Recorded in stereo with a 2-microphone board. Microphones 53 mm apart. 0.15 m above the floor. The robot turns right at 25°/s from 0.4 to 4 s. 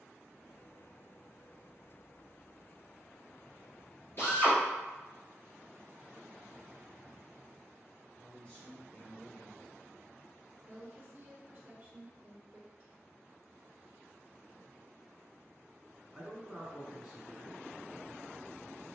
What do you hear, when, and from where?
4.2 s a drill: 45° left (ahead or behind), 1.7 m
8.2 s a man speaking: 25° left (ahead or behind), 1.7 m
10.7 s a woman speaking: 20° right (ahead or behind), 2.0 m
16.1 s a man speaking: 10° right (ahead or behind), 1.0 m